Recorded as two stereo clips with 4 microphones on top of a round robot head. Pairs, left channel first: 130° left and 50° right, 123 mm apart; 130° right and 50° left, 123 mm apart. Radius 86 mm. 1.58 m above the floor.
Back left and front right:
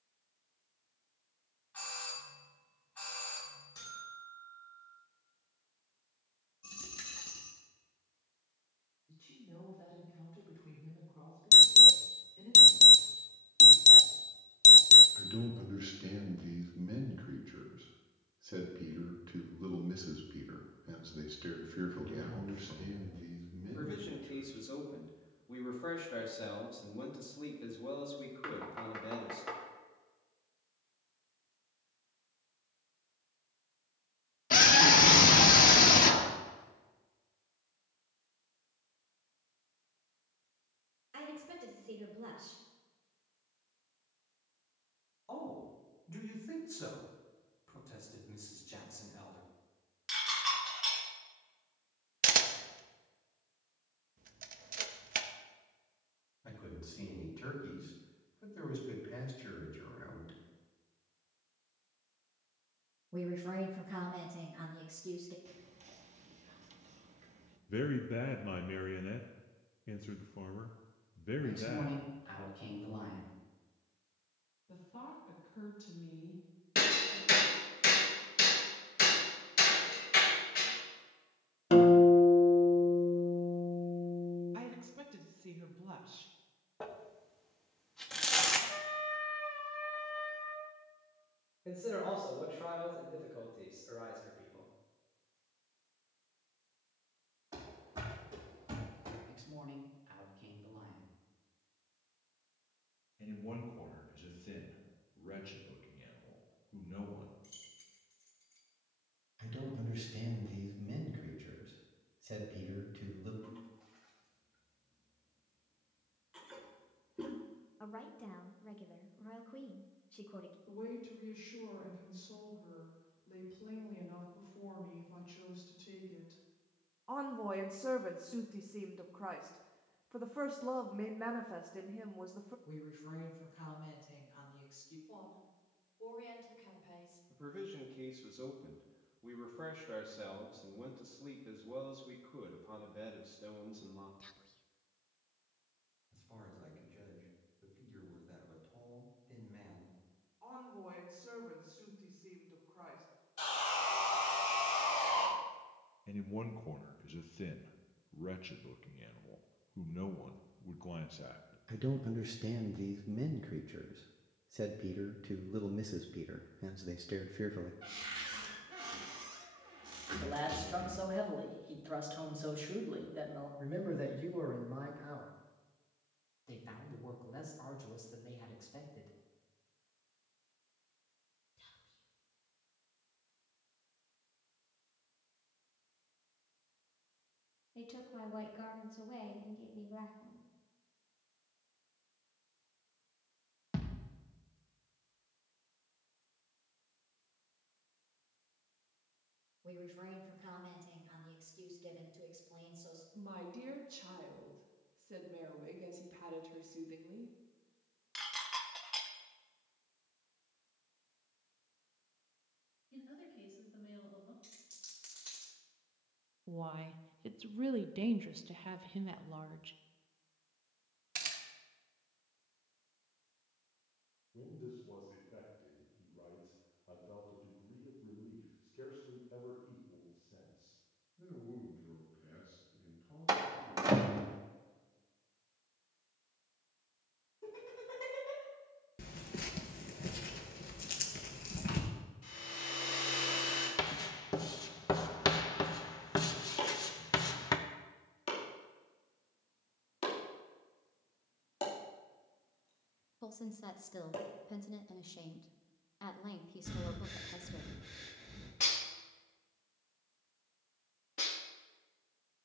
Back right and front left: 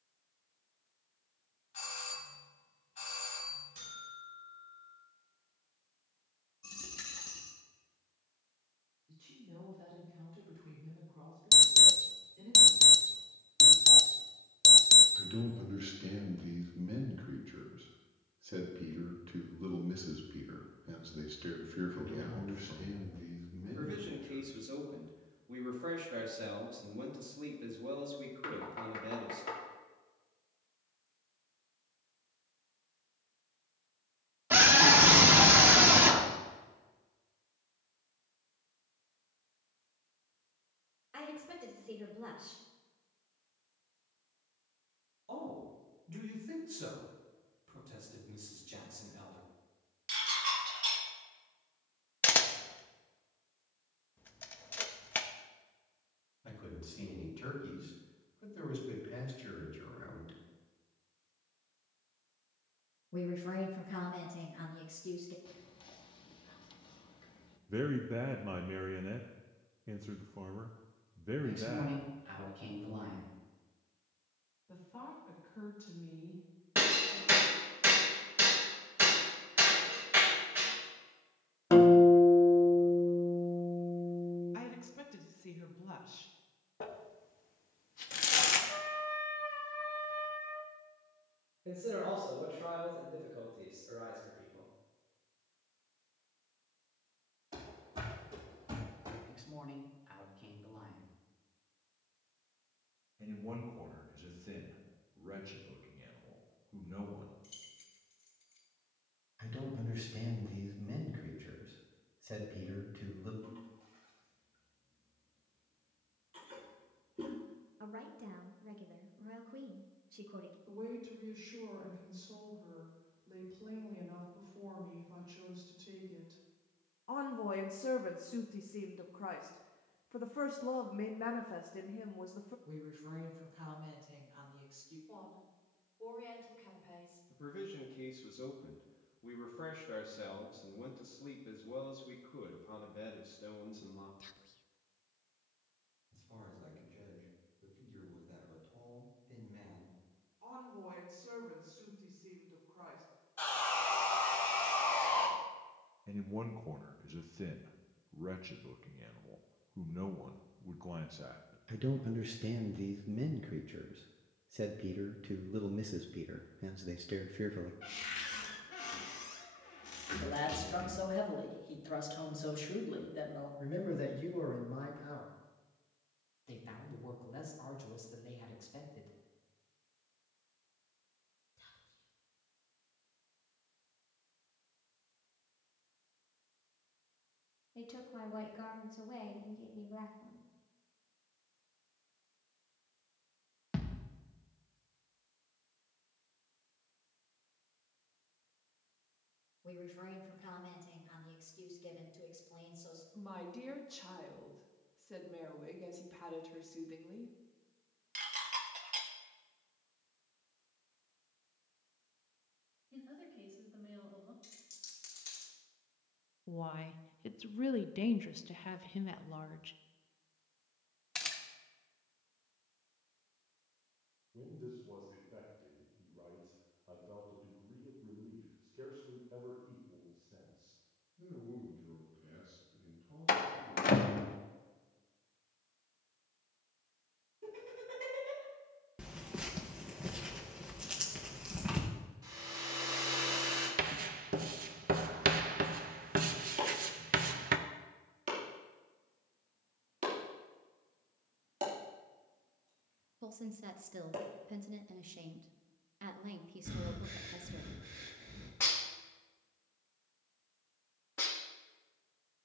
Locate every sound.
1.7 s a doorbell: 155° right, 3 m
3.8 s a buzzer: 70° left, 5 m
6.6 s a dropped coin: 175° left, 1.2 m
9.1 s a woman speaking: 55° left, 3.5 m
11.5 s an alarm: 145° left, 0.7 m
15.2 s a man speaking: 5° left, 1.5 m
21.9 s a man speaking: 15° right, 2 m
23.6 s a man speaking: 75° left, 2 m
28.4 s knocking: 140° right, 2.5 m
34.5 s a scream: 125° left, 1.4 m
41.1 s a woman speaking: 30° right, 4 m
45.3 s a man speaking: 60° left, 5 m
50.1 s dishes clattering: 35° left, 4 m
52.2 s a camera shutter: 55° right, 0.7 m
56.4 s a man speaking: 170° right, 4.5 m
63.1 s a woman speaking: 120° right, 1.3 m
65.5 s whispering: 80° right, 1.0 m
67.7 s a man speaking: 120° left, 0.5 m
71.4 s a man speaking: 80° left, 4.5 m
74.7 s a woman speaking: 160° left, 3 m
76.8 s hammering: 125° left, 1.3 m
81.7 s a guitar: 165° left, 1.6 m
84.5 s a woman speaking: 100° right, 1.3 m
86.8 s crumpling: 145° right, 1.2 m
88.7 s a trumpet: 170° left, 4 m
91.7 s a man speaking: 45° left, 2.5 m
97.5 s running footsteps: 10° left, 4.5 m; by 99.1 s 5° right, 4 m
99.2 s a man speaking: 30° right, 3.5 m
103.2 s a man speaking: 115° left, 3 m
107.4 s keys jangling: 165° right, 5 m
109.4 s a man speaking: 20° right, 4 m
113.4 s a toilet flushing: 30° left, 1.4 m
117.8 s a woman speaking: 50° left, 1.1 m
120.7 s a woman speaking: 110° left, 4.5 m
127.1 s a woman speaking: 130° right, 0.8 m
132.7 s a woman speaking: 90° left, 3.5 m
135.1 s a woman speaking: 155° left, 4 m
137.3 s a man speaking: 130° right, 1.4 m
144.2 s whispering: 150° right, 0.5 m
146.1 s a man speaking: 30° left, 6 m
150.4 s a woman speaking: 25° left, 3.5 m
153.4 s sawing: 155° left, 3 m
156.1 s a man speaking: 105° left, 0.5 m
161.7 s a man speaking: 10° left, 0.5 m
167.8 s a cupboard door: 105° right, 1.7 m
170.2 s a man speaking: 125° right, 2 m
173.6 s a man speaking: 125° right, 3 m
176.5 s a man speaking: 170° right, 2.5 m
181.6 s whispering: 165° left, 4 m
187.8 s a woman speaking: 175° left, 2.5 m
193.7 s a thud: 160° left, 0.8 m
199.6 s a woman speaking: 90° right, 2.5 m
203.1 s a woman speaking: 40° right, 1.9 m
208.2 s dishes clattering: 40° left, 0.7 m
212.9 s a woman speaking: 125° left, 4 m
214.4 s a dropped coin: 130° right, 2 m
216.5 s a woman speaking: 95° right, 0.5 m
221.2 s a camera shutter: 45° right, 1.0 m
224.3 s a man speaking: 100° left, 2.5 m
231.2 s a man speaking: 55° left, 4.5 m
233.3 s a door slam: 115° right, 0.6 m
237.4 s laughter: 70° left, 3.5 m
239.0 s tearing paper: 135° left, 0.9 m
242.2 s a hair dryer: 110° left, 2.5 m
243.8 s writing: 65° left, 0.5 m
246.6 s chopping: 80° left, 2.5 m
253.2 s a woman speaking: 65° left, 0.8 m
256.6 s breathing: 40° left, 1.5 m
258.6 s dishes clattering: 160° left, 2.0 m